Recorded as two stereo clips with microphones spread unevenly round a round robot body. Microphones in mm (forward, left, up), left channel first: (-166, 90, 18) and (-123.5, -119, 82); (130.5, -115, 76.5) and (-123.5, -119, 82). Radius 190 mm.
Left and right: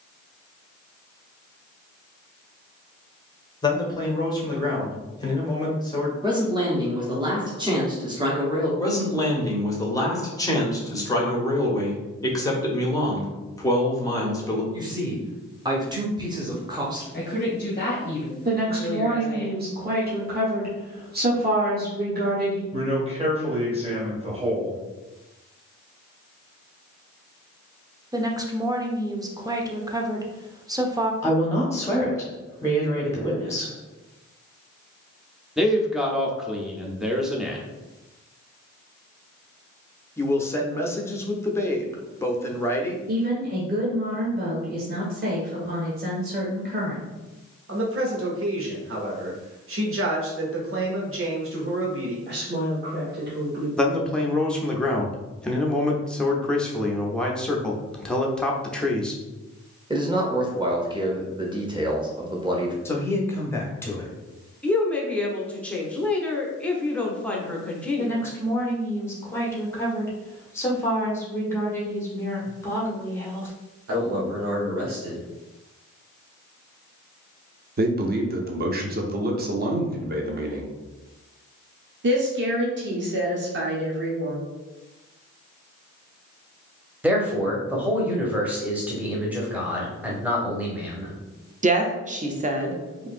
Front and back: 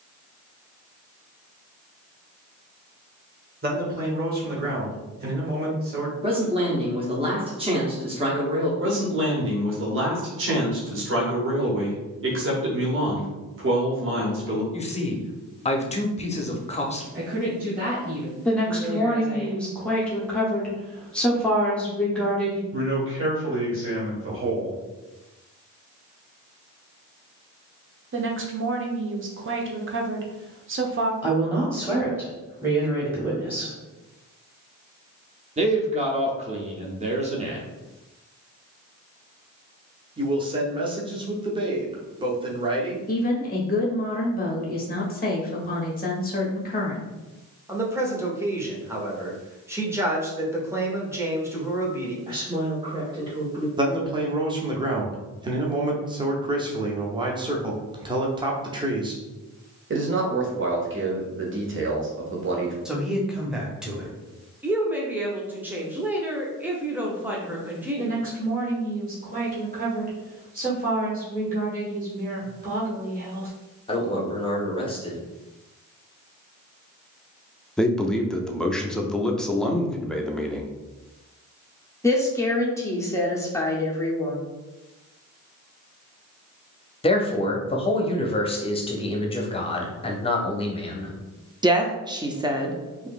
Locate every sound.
3.6 s a man speaking: 145° left, 1.8 m
6.2 s a man speaking: 160° right, 1.2 m
8.8 s a man speaking: 160° left, 1.6 m
14.7 s a man speaking: 5° left, 0.8 m
17.1 s a woman speaking: 130° left, 1.7 m
18.4 s a woman speaking: 75° right, 1.3 m
22.7 s a man speaking: 150° right, 1.8 m
28.1 s a woman speaking: 165° right, 1.0 m
31.2 s a woman speaking: 105° left, 1.1 m
35.6 s a man speaking: 160° left, 0.9 m
40.2 s a man speaking: 125° left, 0.8 m
43.1 s a woman speaking: 25° right, 1.0 m
47.7 s a man speaking: 100° right, 1.5 m
52.3 s a woman speaking: 115° right, 1.7 m
53.8 s a man speaking: 135° left, 0.8 m
59.9 s a man speaking: 160° right, 1.5 m
62.9 s a man speaking: 95° left, 0.9 m
64.6 s a woman speaking: 105° left, 0.8 m
68.0 s a woman speaking: 150° left, 1.6 m
73.9 s a man speaking: 65° right, 1.5 m
77.8 s a man speaking: 80° right, 0.8 m
82.0 s a woman speaking: 70° right, 1.2 m
87.0 s a man speaking: 35° left, 0.8 m
91.6 s a woman speaking: 125° right, 0.8 m